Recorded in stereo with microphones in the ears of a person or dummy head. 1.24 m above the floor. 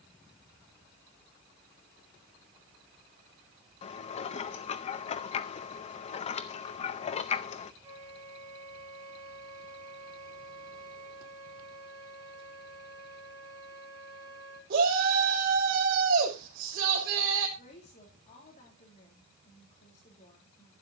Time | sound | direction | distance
3.8 | dishes clattering | 40° left (ahead or behind) | 0.7 m
7.8 | a flute | 25° right (ahead or behind) | 9 m
14.7 | a shout | 50° right (ahead or behind) | 3 m
17.6 | a woman speaking | 40° left (ahead or behind) | 3 m